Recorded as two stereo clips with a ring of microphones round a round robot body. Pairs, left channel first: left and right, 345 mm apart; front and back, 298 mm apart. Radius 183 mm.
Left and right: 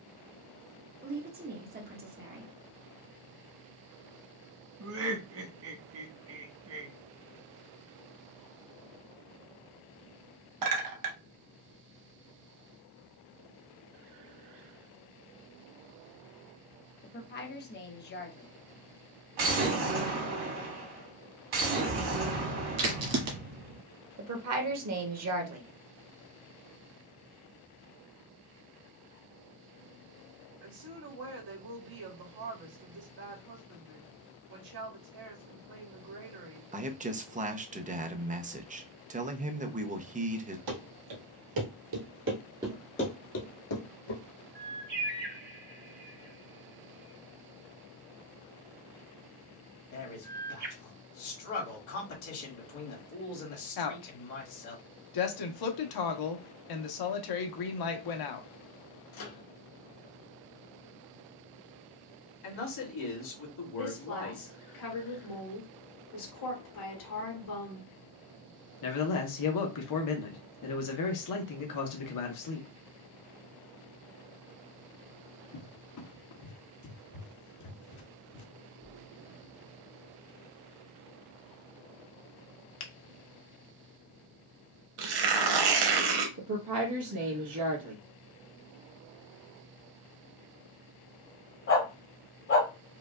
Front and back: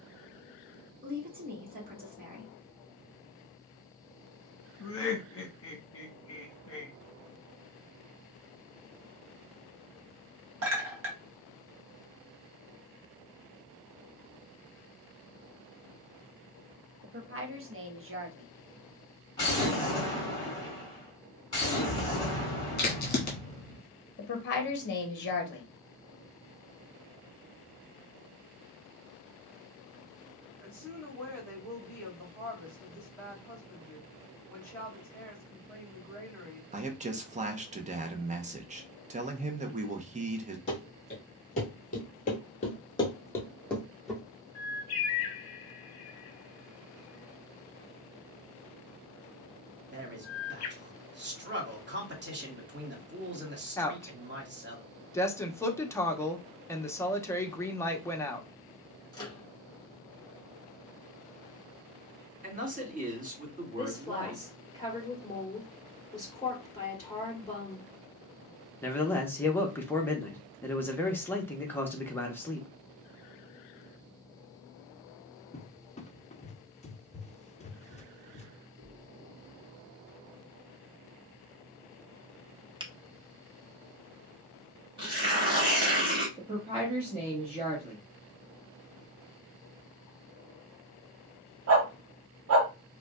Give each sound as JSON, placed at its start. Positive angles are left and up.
{"t": 1.0, "sound": "a woman speaking", "azimuth_deg": -135, "distance_m": 1.3}
{"t": 4.8, "sound": "laughter", "azimuth_deg": -45, "distance_m": 1.1}
{"t": 10.6, "sound": "a clink", "azimuth_deg": -125, "distance_m": 0.8}
{"t": 17.0, "sound": "a woman speaking", "azimuth_deg": 145, "distance_m": 1.2}
{"t": 19.4, "sound": "an explosion", "azimuth_deg": -80, "distance_m": 2.0}
{"t": 22.8, "sound": "a crack", "azimuth_deg": -55, "distance_m": 1.4}
{"t": 24.2, "sound": "a woman speaking", "azimuth_deg": -50, "distance_m": 0.9}
{"t": 30.6, "sound": "a woman speaking", "azimuth_deg": -80, "distance_m": 1.7}
{"t": 36.7, "sound": "a man speaking", "azimuth_deg": -140, "distance_m": 0.7}
{"t": 40.7, "sound": "running footsteps", "azimuth_deg": -75, "distance_m": 1.9}
{"t": 44.5, "sound": "a bird", "azimuth_deg": -30, "distance_m": 0.8}
{"t": 49.9, "sound": "a man speaking", "azimuth_deg": 125, "distance_m": 1.8}
{"t": 53.8, "sound": "a woman speaking", "azimuth_deg": 80, "distance_m": 1.0}
{"t": 59.1, "sound": "a microwave", "azimuth_deg": 75, "distance_m": 1.5}
{"t": 62.4, "sound": "a man speaking", "azimuth_deg": 115, "distance_m": 2.5}
{"t": 63.8, "sound": "a woman speaking", "azimuth_deg": 70, "distance_m": 2.5}
{"t": 68.8, "sound": "a man speaking", "azimuth_deg": 80, "distance_m": 1.0}
{"t": 75.5, "sound": "a cupboard door", "azimuth_deg": 65, "distance_m": 0.8}
{"t": 78.8, "sound": "a splash", "azimuth_deg": -115, "distance_m": 1.4}
{"t": 82.8, "sound": "a finger snap", "azimuth_deg": 105, "distance_m": 0.9}
{"t": 85.0, "sound": "tearing paper", "azimuth_deg": -105, "distance_m": 0.8}
{"t": 86.4, "sound": "a woman speaking", "azimuth_deg": -110, "distance_m": 1.2}
{"t": 91.7, "sound": "a dog barking", "azimuth_deg": 145, "distance_m": 1.3}